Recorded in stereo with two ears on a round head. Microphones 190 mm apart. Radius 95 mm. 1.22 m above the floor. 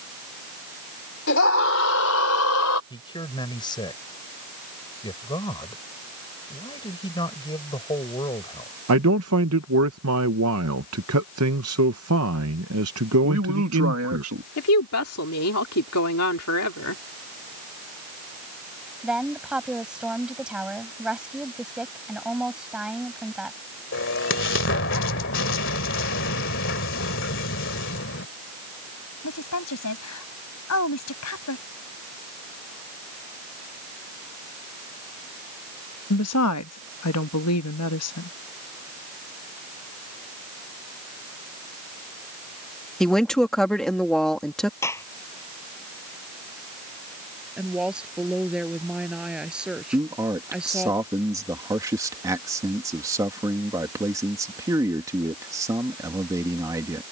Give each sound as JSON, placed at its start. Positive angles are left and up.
{"t": 1.3, "sound": "a scream", "side_deg": 55}
{"t": 2.9, "sound": "a man speaking", "side_deg": 20}
{"t": 8.9, "sound": "a man speaking", "side_deg": -70}
{"t": 13.2, "sound": "a man speaking", "side_deg": -75}
{"t": 14.6, "sound": "a woman speaking", "side_deg": 75}
{"t": 19.0, "sound": "a woman speaking", "side_deg": -5}
{"t": 23.9, "sound": "an explosion", "side_deg": 60}
{"t": 29.2, "sound": "a woman speaking", "side_deg": 85}
{"t": 36.1, "sound": "a woman speaking", "side_deg": 85}
{"t": 43.0, "sound": "a woman speaking", "side_deg": 5}
{"t": 44.8, "sound": "a gunshot", "side_deg": 15}
{"t": 47.6, "sound": "a woman speaking", "side_deg": -5}
{"t": 49.9, "sound": "a man speaking", "side_deg": -15}